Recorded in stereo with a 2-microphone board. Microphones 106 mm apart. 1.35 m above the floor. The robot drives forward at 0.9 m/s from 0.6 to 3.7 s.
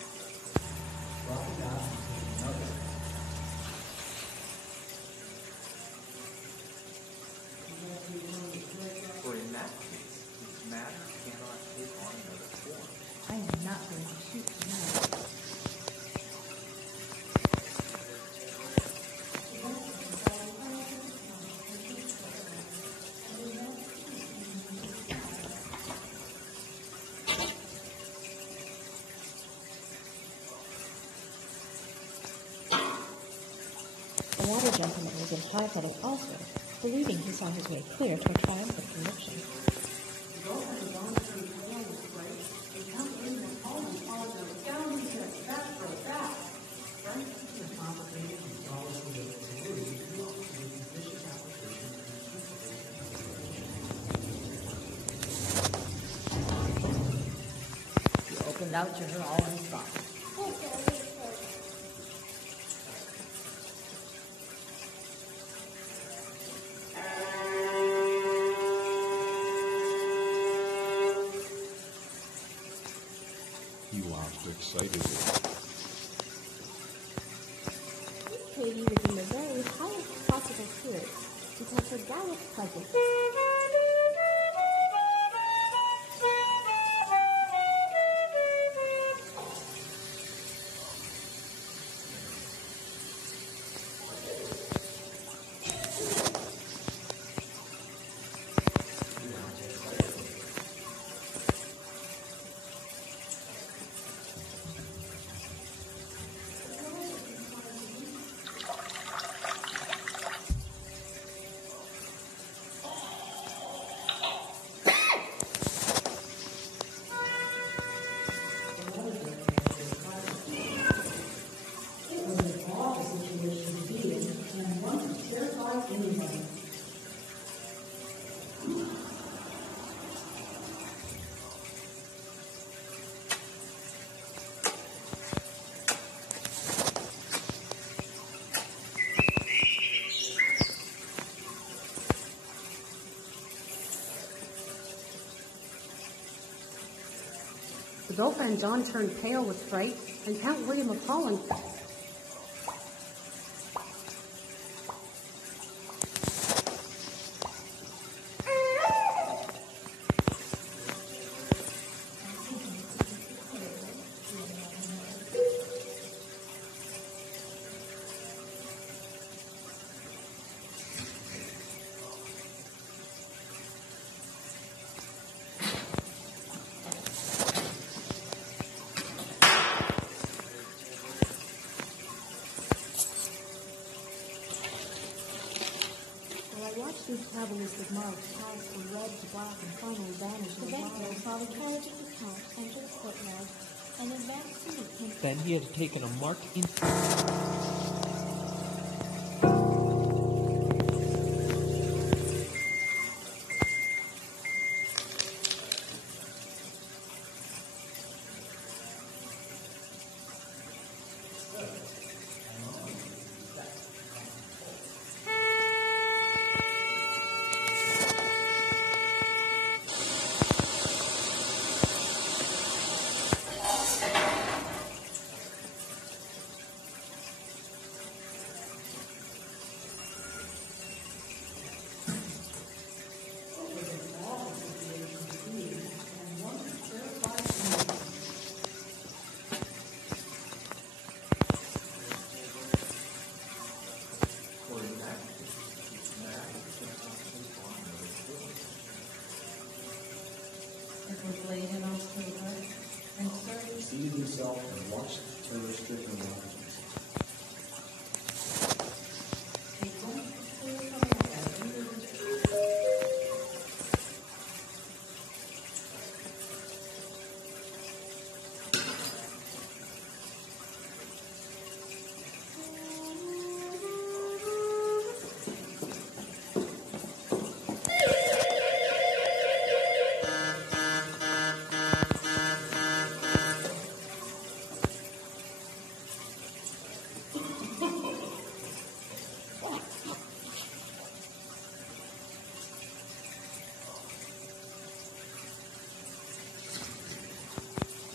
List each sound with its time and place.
1.2 s a man speaking: 35° left (ahead or behind), 7 m; by 2.8 s 30° left (ahead or behind), 8 m
3.6 s tearing paper: 5° right (ahead or behind), 7 m
7.7 s a man speaking: 55° right (ahead or behind), 9.5 m
9.2 s a man speaking: 30° left (ahead or behind), 2 m
13.3 s a woman speaking: 20° right (ahead or behind), 1.2 m
19.5 s a woman speaking: 70° right (ahead or behind), 8 m
24.8 s footsteps: 20° left (ahead or behind), 2 m; by 28.0 s 40° right (ahead or behind), 4.5 m
27.3 s writing: 55° left (ahead or behind), 0.6 m
32.7 s a snare drum: 80° left, 4 m
34.4 s a woman speaking: 70° right (ahead or behind), 0.9 m
40.3 s a woman speaking: 35° right (ahead or behind), 8.5 m
47.3 s a man speaking: centre (ahead or behind), 6 m
53.0 s a sliding door: 65° left (ahead or behind), 3 m
58.3 s a man speaking: 5° right (ahead or behind), 1.1 m
60.4 s a child speaking: 5° left (ahead or behind), 1.7 m
66.9 s a violin: 20° left (ahead or behind), 6.5 m
73.9 s a man speaking: 75° right (ahead or behind), 0.7 m
78.3 s a woman speaking: 40° right (ahead or behind), 0.6 m
82.9 s a flute: 80° left, 0.6 m
89.3 s a running tap: 40° right (ahead or behind), 7.5 m
94.0 s a cough: 90° right, 8 m
99.2 s a man speaking: 85° right, 6 m
104.4 s typing on a keyboard: 30° left (ahead or behind), 1.3 m
106.6 s a woman speaking: 45° right (ahead or behind), 5 m
108.5 s a running tap: centre (ahead or behind), 0.5 m
110.5 s a thud: 20° right (ahead or behind), 0.7 m
112.8 s a baby crying: 65° right (ahead or behind), 1.9 m
114.9 s a drill: 40° right (ahead or behind), 0.9 m
117.1 s a trumpet: 50° right (ahead or behind), 10 m
118.8 s a woman speaking: 70° right (ahead or behind), 4.5 m
120.5 s a cat meowing: 65° right (ahead or behind), 4 m
122.1 s a woman speaking: 75° right (ahead or behind), 9.5 m
128.2 s a toilet flushing: 55° right (ahead or behind), 2.5 m
131.0 s a cupboard door: 70° right (ahead or behind), 8.5 m
133.3 s breathing: 20° left (ahead or behind), 1.0 m
139.0 s a bird: 25° left (ahead or behind), 7.5 m
143.7 s a hiss: 15° right (ahead or behind), 3 m
148.1 s a woman speaking: 30° right (ahead or behind), 1.0 m
151.5 s a pop: 35° right (ahead or behind), 0.8 m
158.5 s a baby crying: 15° right (ahead or behind), 1.7 m
162.2 s a woman speaking: 15° left (ahead or behind), 7.5 m
165.3 s a cowbell: 25° right (ahead or behind), 5 m
170.8 s crumpling: 25° right (ahead or behind), 6 m
175.6 s tearing paper: 10° left (ahead or behind), 7.5 m
179.4 s a clap: 20° left (ahead or behind), 1.1 m
182.9 s keys jangling: 60° left (ahead or behind), 0.6 m
184.5 s crumpling: 75° right (ahead or behind), 0.9 m
186.5 s a woman speaking: 45° right (ahead or behind), 0.7 m
190.6 s a woman speaking: 60° right (ahead or behind), 1.0 m
195.2 s a man speaking: 75° left (ahead or behind), 0.7 m
196.8 s a piano: 15° left (ahead or behind), 0.6 m
199.4 s a piano: 75° left (ahead or behind), 0.9 m
202.6 s an alarm: 15° right (ahead or behind), 4 m
204.9 s a pop: 30° right (ahead or behind), 1.2 m
211.4 s a man speaking: 65° right (ahead or behind), 5.5 m
215.3 s a violin: 20° left (ahead or behind), 0.6 m
219.9 s a hiss: 55° right (ahead or behind), 1.7 m
223.5 s dishes clattering: 5° left (ahead or behind), 2.5 m
229.8 s a squeak: 20° left (ahead or behind), 0.7 m
233.5 s a woman speaking: 10° right (ahead or behind), 6 m
239.5 s a snare drum: 15° left (ahead or behind), 0.8 m
244.7 s a man speaking: 45° right (ahead or behind), 2.5 m
251.1 s a woman speaking: 10° left (ahead or behind), 7 m
253.7 s a man speaking: 80° right, 2.5 m
259.8 s a woman speaking: 30° right (ahead or behind), 4.5 m
262.2 s a doorbell: 65° right (ahead or behind), 8 m
268.7 s breaking glass: 65° right (ahead or behind), 5.5 m
272.6 s a flute: 10° left (ahead or behind), 1.0 m
275.2 s running footsteps: 60° left (ahead or behind), 4 m; by 277.8 s 30° left (ahead or behind), 1.5 m
277.9 s a siren: 45° right (ahead or behind), 3.5 m; by 280.1 s 55° right (ahead or behind), 5.5 m
280.2 s an alarm: 80° left, 3 m
283.6 s a splash: 45° left (ahead or behind), 4 m
287.3 s a cough: 65° right (ahead or behind), 4 m
289.6 s a zipper: 55° right (ahead or behind), 0.7 m
296.6 s crumpling: 55° right (ahead or behind), 5 m